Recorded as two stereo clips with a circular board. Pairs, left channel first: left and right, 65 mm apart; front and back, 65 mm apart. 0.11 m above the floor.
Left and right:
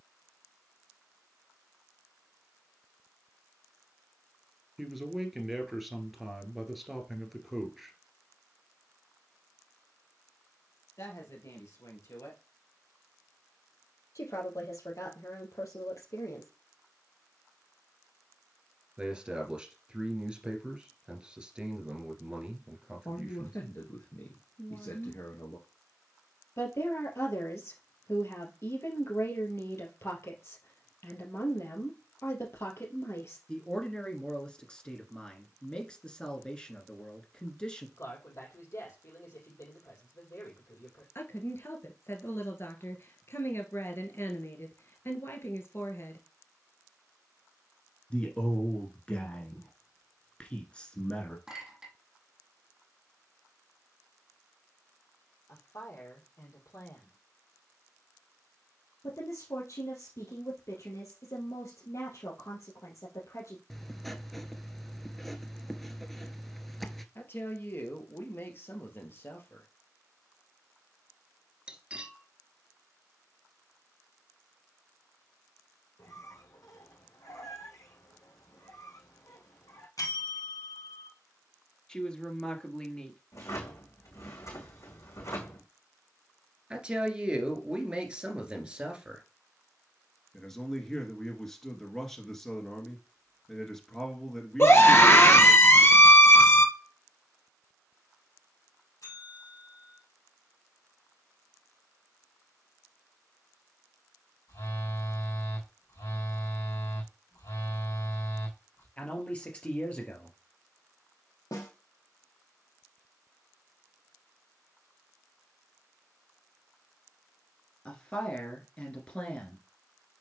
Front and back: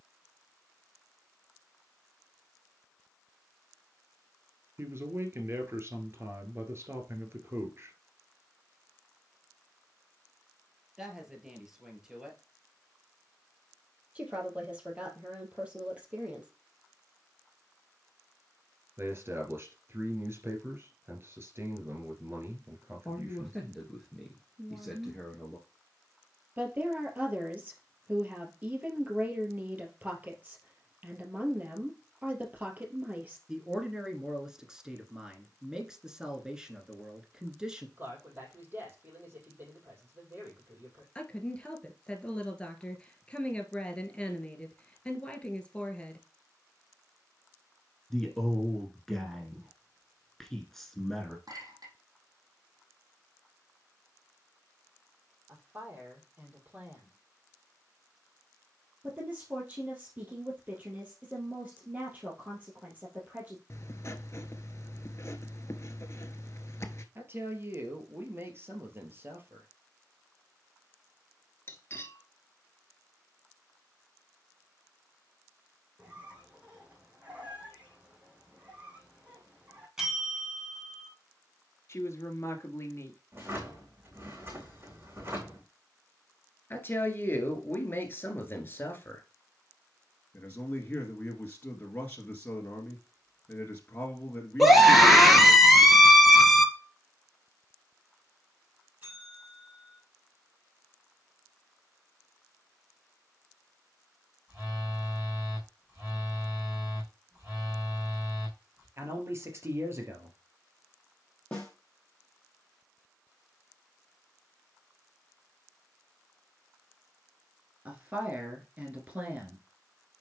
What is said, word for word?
He was awakened after some time by the stopping of the coach. That has a dandy swing to it. She probably has forgotten her own personal experience. They established three newspapers and sustained them with money and contributions. Are you offended with me? He One. said to Harinola. But there are others who have even greater need of pockets, and among them are the pocket mice. The ordinary moralistic state of mind makes the salvation of the world conditional. Clark went back to his desk, feeling as if he'd been in the presence of a very peculiar person. I couldn't help it, said the little doctor, coming up red and animated, and wiping his forehead. The old gang. Pete's matter. A fire and a plan. But the misfortune of speaking with bitterness is a most natural consequence of the prejudice. I tell you, we make some of them suffer. She was remarkably neat. I tell you, we make some of them suffer. It is only here that we have withstood the rush of the Southern Army, and it is probable that we... And only sixty years ago. A fire and a plan.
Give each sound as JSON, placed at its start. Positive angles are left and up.
{"t": 4.8, "sound": "a man speaking", "azimuth_deg": 180, "distance_m": 1.4}
{"t": 11.0, "sound": "a woman speaking", "azimuth_deg": 100, "distance_m": 2.5}
{"t": 14.2, "sound": "a woman speaking", "azimuth_deg": 115, "distance_m": 2.5}
{"t": 19.0, "sound": "a man speaking", "azimuth_deg": -160, "distance_m": 2.5}
{"t": 23.1, "sound": "a man speaking", "azimuth_deg": 95, "distance_m": 1.6}
{"t": 24.6, "sound": "a woman speaking", "azimuth_deg": 140, "distance_m": 2.5}
{"t": 26.6, "sound": "a woman speaking", "azimuth_deg": 125, "distance_m": 3.0}
{"t": 33.5, "sound": "a man speaking", "azimuth_deg": 125, "distance_m": 1.6}
{"t": 38.0, "sound": "a man speaking", "azimuth_deg": 125, "distance_m": 4.5}
{"t": 41.1, "sound": "a woman speaking", "azimuth_deg": 65, "distance_m": 1.5}
{"t": 48.1, "sound": "a man speaking", "azimuth_deg": 75, "distance_m": 1.4}
{"t": 51.5, "sound": "a clink", "azimuth_deg": -170, "distance_m": 2.5}
{"t": 55.5, "sound": "a woman speaking", "azimuth_deg": 115, "distance_m": 4.0}
{"t": 59.0, "sound": "a woman speaking", "azimuth_deg": 120, "distance_m": 2.5}
{"t": 63.7, "sound": "writing", "azimuth_deg": 5, "distance_m": 0.8}
{"t": 67.2, "sound": "a woman speaking", "azimuth_deg": 135, "distance_m": 1.9}
{"t": 71.7, "sound": "cutlery clinking", "azimuth_deg": -25, "distance_m": 0.8}
{"t": 76.0, "sound": "a squeak", "azimuth_deg": 110, "distance_m": 1.9}
{"t": 80.0, "sound": "a bell", "azimuth_deg": 100, "distance_m": 1.6}
{"t": 81.9, "sound": "a woman speaking", "azimuth_deg": 20, "distance_m": 1.5}
{"t": 83.3, "sound": "a drawer", "azimuth_deg": 125, "distance_m": 4.0}
{"t": 86.7, "sound": "a woman speaking", "azimuth_deg": -25, "distance_m": 1.6}
{"t": 90.3, "sound": "a man speaking", "azimuth_deg": 20, "distance_m": 1.5}
{"t": 94.6, "sound": "a scream", "azimuth_deg": 90, "distance_m": 2.5}
{"t": 99.0, "sound": "a bell", "azimuth_deg": 115, "distance_m": 4.0}
{"t": 104.5, "sound": "a phone buzzing", "azimuth_deg": 110, "distance_m": 4.0}
{"t": 109.0, "sound": "a man speaking", "azimuth_deg": 155, "distance_m": 2.5}
{"t": 111.5, "sound": "a snare drum", "azimuth_deg": 75, "distance_m": 3.0}
{"t": 117.8, "sound": "a woman speaking", "azimuth_deg": 140, "distance_m": 1.8}